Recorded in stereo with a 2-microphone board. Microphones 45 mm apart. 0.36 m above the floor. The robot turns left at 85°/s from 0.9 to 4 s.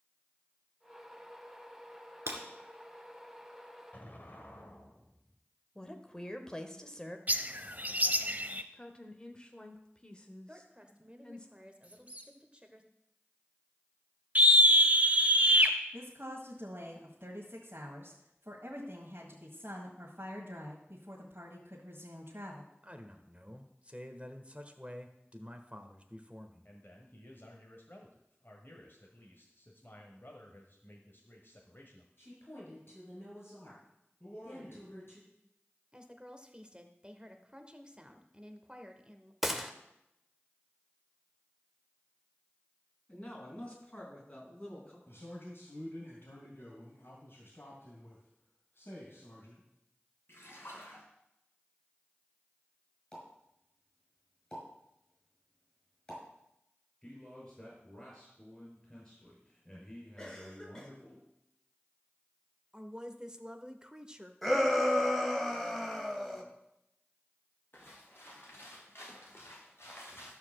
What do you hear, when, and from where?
2.3 s breaking glass: 75° right (ahead or behind), 2.5 m; by 2.4 s 65° right (ahead or behind), 2.5 m
3.9 s an explosion: 45° left (ahead or behind), 1.8 m; by 5.4 s 40° left (ahead or behind), 1.8 m
5.8 s a woman speaking: 15° left (ahead or behind), 1.2 m
7.3 s a bird: 40° right (ahead or behind), 0.6 m
8.7 s a woman speaking: 25° left (ahead or behind), 0.9 m
10.5 s a woman speaking: 25° right (ahead or behind), 1.3 m
11.8 s a squeak: 30° right (ahead or behind), 1.8 m
14.3 s a scream: 35° right (ahead or behind), 1.1 m
15.9 s a woman speaking: 60° right (ahead or behind), 1.7 m
22.8 s a man speaking: 25° right (ahead or behind), 1.1 m
26.6 s a man speaking: 55° left (ahead or behind), 1.4 m
32.2 s a woman speaking: 60° left (ahead or behind), 6.5 m
34.2 s a man speaking: 45° left (ahead or behind), 6.5 m
35.9 s a woman speaking: 20° right (ahead or behind), 0.9 m
39.4 s a gunshot: 5° right (ahead or behind), 0.8 m
43.1 s a man speaking: 30° left (ahead or behind), 4 m
45.1 s a man speaking: 60° left (ahead or behind), 2.5 m
50.3 s a splash: 60° left (ahead or behind), 3 m
53.1 s a pop: 25° left (ahead or behind), 5.5 m
57.0 s a man speaking: 25° left (ahead or behind), 5.5 m
60.2 s a cough: 20° left (ahead or behind), 4.5 m
62.7 s a woman speaking: 15° right (ahead or behind), 0.8 m
64.4 s a shout: 5° left (ahead or behind), 2 m
67.7 s footsteps: 50° left (ahead or behind), 5 m; by 70.3 s 70° left (ahead or behind), 5 m